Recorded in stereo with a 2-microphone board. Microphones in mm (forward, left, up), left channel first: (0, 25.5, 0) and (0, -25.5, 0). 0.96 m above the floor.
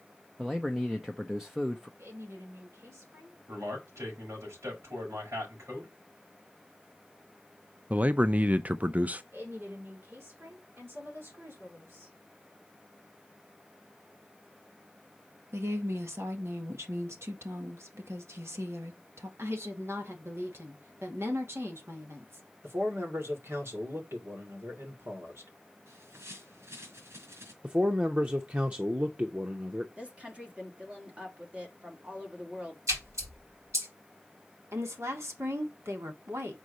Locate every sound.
0.4 s a man speaking: 10° right (ahead or behind), 0.7 m
2.0 s a woman speaking: 75° right (ahead or behind), 4.5 m
3.5 s a man speaking: 80° right, 6 m
7.9 s a man speaking: 30° right (ahead or behind), 0.5 m
9.3 s a woman speaking: 55° right (ahead or behind), 3.5 m
15.5 s a woman speaking: 65° right (ahead or behind), 1.7 m
19.4 s a woman speaking: 55° right (ahead or behind), 1.9 m
22.6 s a man speaking: 60° right (ahead or behind), 2.5 m
25.9 s a bird: 65° right (ahead or behind), 4 m
27.6 s a man speaking: 25° right (ahead or behind), 0.8 m
30.0 s a woman speaking: 25° right (ahead or behind), 2.0 m
32.9 s a splash: 75° right (ahead or behind), 6 m
34.7 s a woman speaking: 65° right (ahead or behind), 2 m